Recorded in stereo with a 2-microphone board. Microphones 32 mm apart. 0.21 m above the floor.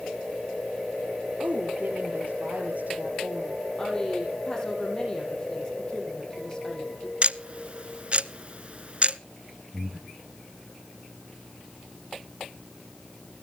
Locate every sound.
1.4 s a woman speaking: 55° right (ahead or behind), 5 m
3.8 s a woman speaking: 20° left (ahead or behind), 8 m
7.2 s ticking: 35° right (ahead or behind), 0.6 m
9.7 s breathing: 40° right (ahead or behind), 3.5 m